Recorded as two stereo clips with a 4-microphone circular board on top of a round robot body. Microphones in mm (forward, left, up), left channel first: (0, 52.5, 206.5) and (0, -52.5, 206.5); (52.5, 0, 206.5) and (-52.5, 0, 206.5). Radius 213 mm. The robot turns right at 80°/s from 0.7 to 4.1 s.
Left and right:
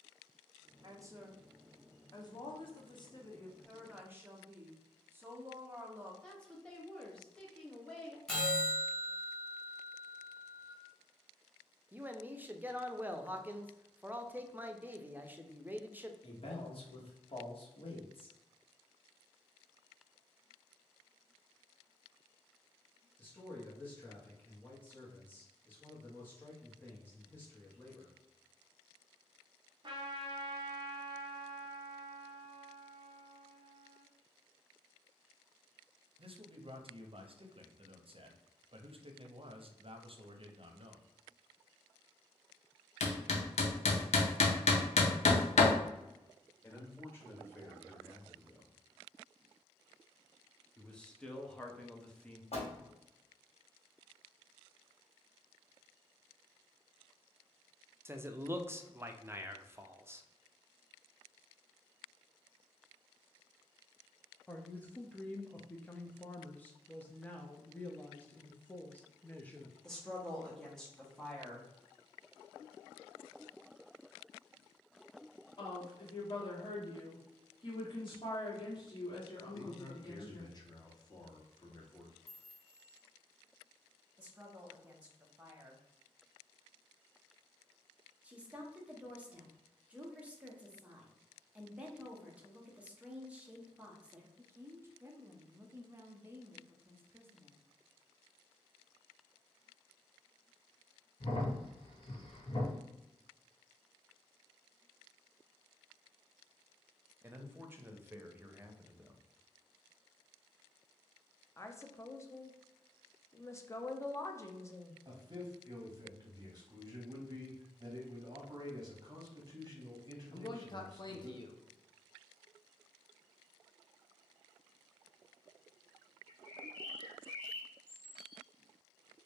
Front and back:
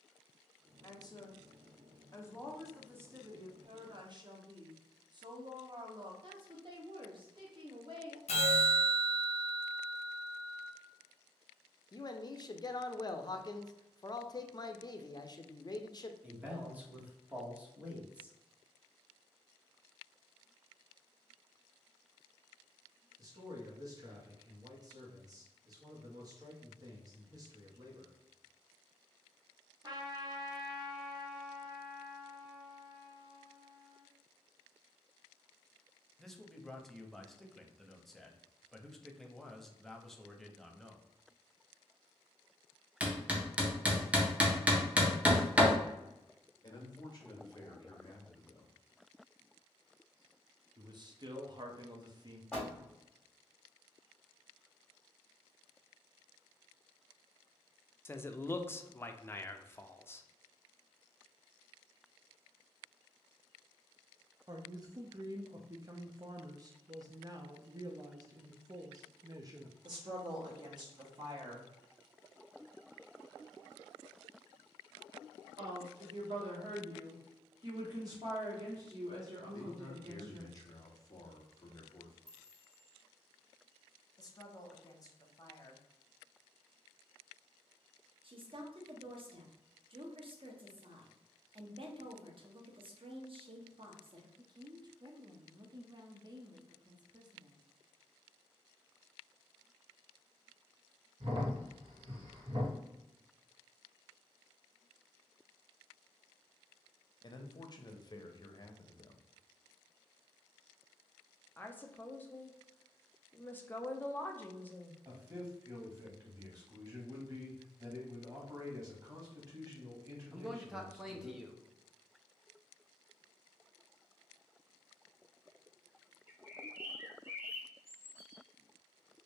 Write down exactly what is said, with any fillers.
Answer, as long as the festivity of paradise shall be, so long our love. That's what they were, sticking away. You and me should get on well, Hawkins, for I'll take my davy. I should be rated ship. A balance with false weights. The story of this traffic in white servants is one of the most striking things in the history of labor. This will be brought to you by Stickling, the note said, but who Stickling was, Vavasor did not know. An unfortunate affair never happened, though. He was still harping on the theme. Says it looks like Niagara Falls. Our youthful dream of becoming farmers was now realized in the fullest measure. The struggle against the fire. Um, if your brother heard you, he would conspire against you as your uncle did against you. Venture out far from their fort. The struggle against the fire. She stopped at the doorstep, drew her skirts aside, and bent over to look at the strange-shaped box that became trembling, looking round vainly for Prince Percival. An unfortunate affair here happened to them. I suppose we must go into lodgings and... A fifth ill effect of the exclusion would be that it would operate as a constitutional intervention. I'm going to complain to you.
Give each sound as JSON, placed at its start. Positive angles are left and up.
{"t": 0.8, "sound": "a woman speaking", "azimuth_deg": -55, "distance_m": 1.1}
{"t": 6.2, "sound": "a woman speaking", "azimuth_deg": 170, "distance_m": 1.6}
{"t": 8.3, "sound": "a bell", "azimuth_deg": 5, "distance_m": 0.9}
{"t": 11.9, "sound": "a man speaking", "azimuth_deg": -25, "distance_m": 0.7}
{"t": 16.2, "sound": "a man speaking", "azimuth_deg": 105, "distance_m": 1.5}
{"t": 23.2, "sound": "a man speaking", "azimuth_deg": 150, "distance_m": 1.5}
{"t": 29.8, "sound": "a trumpet", "azimuth_deg": -135, "distance_m": 1.0}
{"t": 36.2, "sound": "a man speaking", "azimuth_deg": -85, "distance_m": 0.9}
{"t": 43.0, "sound": "hammering", "azimuth_deg": 100, "distance_m": 0.7}
{"t": 46.6, "sound": "a man speaking", "azimuth_deg": 30, "distance_m": 1.6}
{"t": 50.8, "sound": "a man speaking", "azimuth_deg": 170, "distance_m": 1.0}
{"t": 52.5, "sound": "a door slam", "azimuth_deg": 80, "distance_m": 1.8}
{"t": 58.0, "sound": "a man speaking", "azimuth_deg": -45, "distance_m": 0.6}
{"t": 64.5, "sound": "a woman speaking", "azimuth_deg": 155, "distance_m": 0.7}
{"t": 69.8, "sound": "a woman speaking", "azimuth_deg": 175, "distance_m": 1.3}
{"t": 75.6, "sound": "a woman speaking", "azimuth_deg": 135, "distance_m": 1.3}
{"t": 79.5, "sound": "a man speaking", "azimuth_deg": 50, "distance_m": 1.2}
{"t": 82.3, "sound": "a chime", "azimuth_deg": 80, "distance_m": 1.4}
{"t": 84.2, "sound": "a woman speaking", "azimuth_deg": -25, "distance_m": 1.1}
{"t": 88.2, "sound": "a woman speaking", "azimuth_deg": -165, "distance_m": 1.2}
{"t": 94.4, "sound": "a woman speaking", "azimuth_deg": -150, "distance_m": 0.8}
{"t": 101.2, "sound": "a crack", "azimuth_deg": 135, "distance_m": 1.4}
{"t": 107.2, "sound": "a man speaking", "azimuth_deg": -25, "distance_m": 0.9}
{"t": 111.6, "sound": "a woman speaking", "azimuth_deg": 55, "distance_m": 0.8}
{"t": 115.0, "sound": "a man speaking", "azimuth_deg": -130, "distance_m": 1.9}
{"t": 120.3, "sound": "a man speaking", "azimuth_deg": 95, "distance_m": 0.8}
{"t": 126.3, "sound": "a bird", "azimuth_deg": -120, "distance_m": 1.4}